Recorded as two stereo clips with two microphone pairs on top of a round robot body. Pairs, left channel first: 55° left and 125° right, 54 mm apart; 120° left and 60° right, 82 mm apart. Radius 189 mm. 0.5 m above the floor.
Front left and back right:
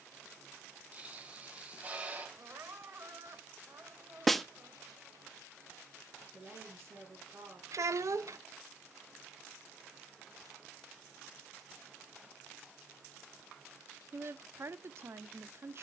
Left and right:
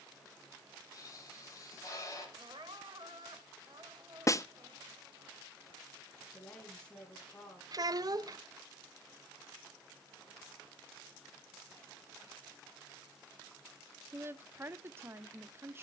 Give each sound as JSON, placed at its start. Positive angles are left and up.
{"t": 0.9, "sound": "a pop", "azimuth_deg": 170, "distance_m": 4.5}
{"t": 2.4, "sound": "crying", "azimuth_deg": -85, "distance_m": 6.5}
{"t": 4.3, "sound": "a snare drum", "azimuth_deg": 150, "distance_m": 1.5}
{"t": 6.3, "sound": "a woman speaking", "azimuth_deg": -175, "distance_m": 7.0}
{"t": 7.7, "sound": "a child speaking", "azimuth_deg": -100, "distance_m": 1.5}
{"t": 14.1, "sound": "a woman speaking", "azimuth_deg": -110, "distance_m": 1.7}